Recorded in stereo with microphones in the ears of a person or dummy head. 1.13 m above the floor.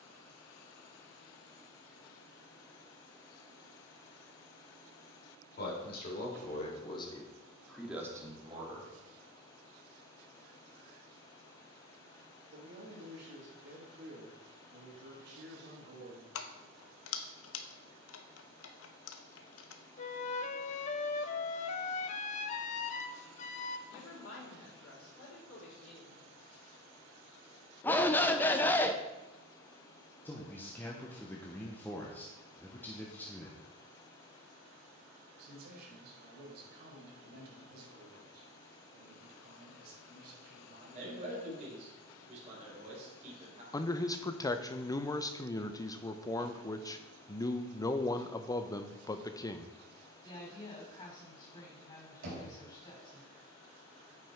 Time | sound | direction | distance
5.6 | a man speaking | 60° left (ahead or behind) | 3.5 m
12.5 | a man speaking | 55° right (ahead or behind) | 1.9 m
16.4 | keys jangling | 90° left | 0.8 m
20.0 | a flute | 40° left (ahead or behind) | 0.7 m
23.9 | a woman speaking | 80° left | 3.5 m
27.8 | a shout | 10° left (ahead or behind) | 0.7 m
30.2 | a man speaking | 10° left (ahead or behind) | 0.9 m
35.4 | a man speaking | 60° right (ahead or behind) | 4.5 m
40.9 | a man speaking | 40° right (ahead or behind) | 4 m
43.7 | a man speaking | 20° left (ahead or behind) | 0.6 m
50.2 | a woman speaking | 35° left (ahead or behind) | 4 m
52.2 | knocking | 80° right | 3.5 m